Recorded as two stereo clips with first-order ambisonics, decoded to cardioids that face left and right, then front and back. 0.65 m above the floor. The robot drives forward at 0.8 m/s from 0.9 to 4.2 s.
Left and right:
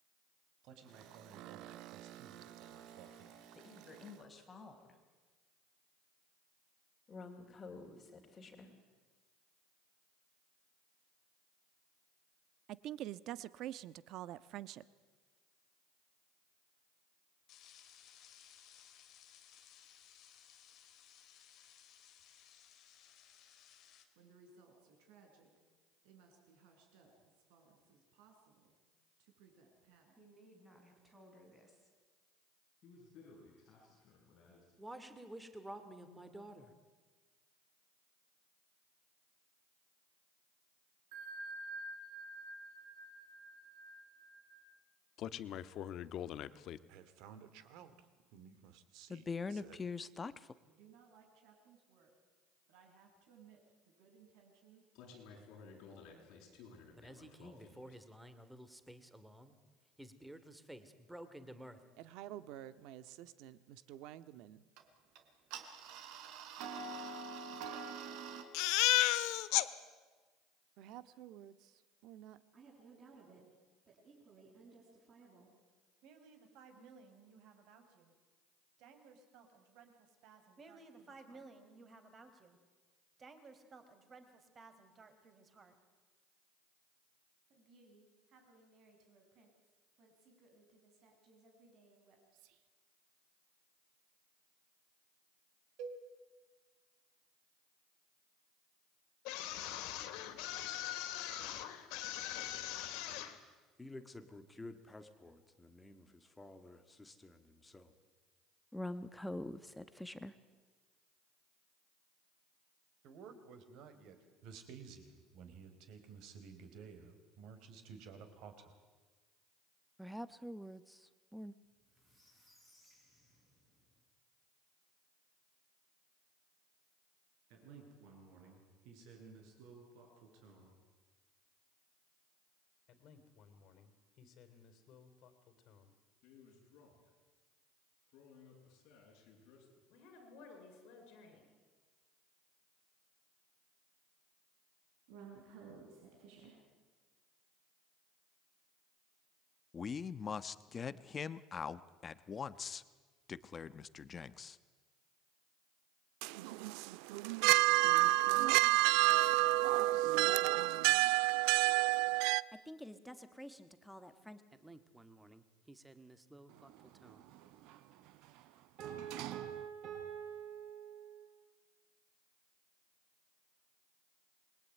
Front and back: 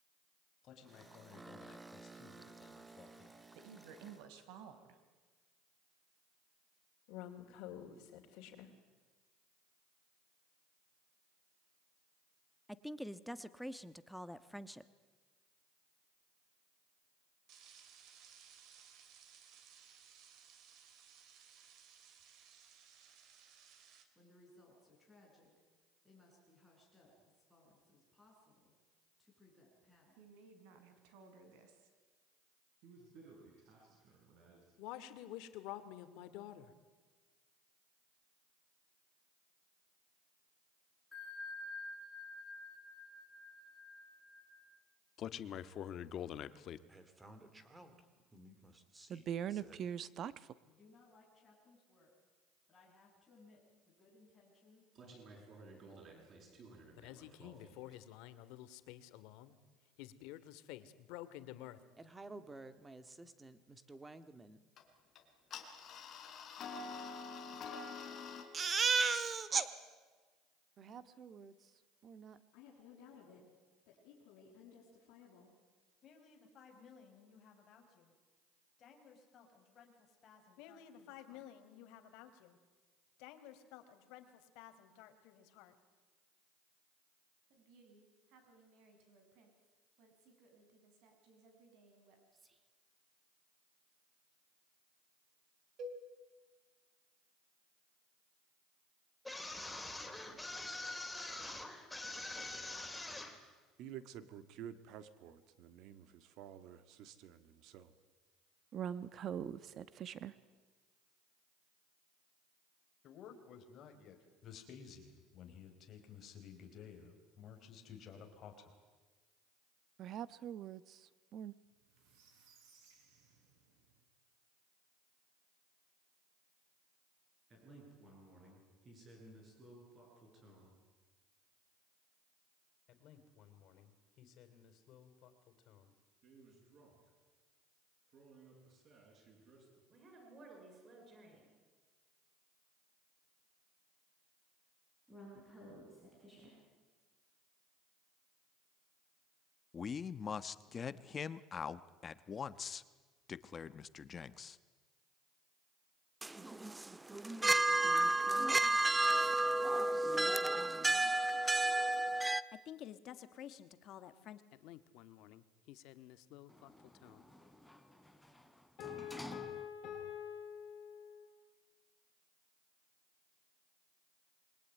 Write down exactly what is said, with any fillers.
Clutching my phone again, I pressed eagerly on my twelve. The eager English followed. Rum Cove, said Fisher. I think it is desecration to call that friendship. When the results are tragic, they must be hushed up as far as is possible to prevent panic. He need not have told her this. He was bitterly taciturn when asked, why should he wish to rob me of my daughter? Clutching my four hundred goldenite plate. I have found a child whom you must see. The Baron appears thoughtful. I do not like Chaplin's work, but I have to admit the good intentions. Clutching my four hundred goldenite placed two hundred. But as he came before his line a little space along, his beardless face broke into mirth. At Heidelberg, my assistant, Mister Wangeman, perhaps her words were not. I have no doubt of it, but equally unjustifiable. Merely the five million you have about you. Danglars felt a dreadful spasm. Merely the five million you have about you. Danglars felt a dreadful spasm dart through his heart. But Beauty, happily married to her prince, went secretly to the statues every day and wept. See. Felix had procured passports in the name of his father, sister, and himself. Rum Cove, said Fisher. The work was not yet. Vespasian, when he had taken the city Gadea, marches to Jotapata. Perhaps her words were... At length one morning, he said in a slow, thoughtful tone. At length one morning, he said in a slow, thoughtful tone. He was drunk. Throwing up the sash, he addressed it. We had a mortally slow journey. Rum Cove, said Fisher. We must get him out at once, declared Mister Jenks. I think it is desecration to call that French. At length one morning, he said in a slow, thoughtful tone.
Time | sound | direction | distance
0.6 | a man speaking | 50° right | 4.5 m
3.5 | a woman speaking | 165° left | 3.5 m
7.1 | a woman speaking | 15° left | 3 m
12.7 | a woman speaking | 90° right | 0.7 m
17.5 | frying | 140° left | 3 m
24.1 | a woman speaking | 85° right | 8 m
30.2 | a woman speaking | 170° right | 5.5 m
32.8 | a man speaking | 145° left | 7.5 m
34.8 | a woman speaking | 5° right | 2 m
41.1 | a bell | 75° right | 7 m
45.2 | a man speaking | 50° left | 1.0 m
46.9 | a man speaking | 100° right | 2.5 m
49.1 | a woman speaking | 155° left | 0.8 m
50.6 | a woman speaking | 75° right | 7.5 m
55.0 | a man speaking | 125° left | 9.5 m
57.0 | a man speaking | 5° right | 1.8 m
62.0 | a woman speaking | 100° right | 1.2 m
64.8 | ticking | 60° right | 3 m
68.5 | a baby crying | 110° left | 1.1 m
70.8 | a woman speaking | 120° right | 1.1 m
72.5 | a woman speaking | 25° right | 6 m
76.0 | a woman speaking | 60° right | 5 m
80.6 | a woman speaking | 20° right | 3 m
87.5 | a woman speaking | 140° right | 6.5 m
92.3 | whispering | 105° right | 1.6 m
95.8 | a cowbell | 125° right | 2.5 m
99.2 | a scream | 85° left | 3 m
103.8 | a man speaking | 170° left | 1.6 m
108.7 | a woman speaking | 175° left | 0.7 m
113.0 | a man speaking | 50° right | 3.5 m
114.4 | a man speaking | 55° right | 4 m
120.0 | a woman speaking | straight behind | 0.7 m
121.6 | a squeak | 175° right | 6.5 m
127.5 | a man speaking | 110° right | 9.5 m
132.9 | a man speaking | 45° left | 3 m
136.2 | a man speaking | 125° left | 9 m
139.9 | a woman speaking | 115° left | 8 m
145.1 | a woman speaking | 95° right | 6.5 m
149.7 | a man speaking | 45° left | 0.7 m
156.2 | a chime | 95° right | 0.5 m
162.5 | a woman speaking | straight ahead | 1.4 m
164.5 | a man speaking | 10° right | 1.3 m
166.5 | a sliding door | 85° right | 0.9 m
168.8 | a piano | 50° right | 7 m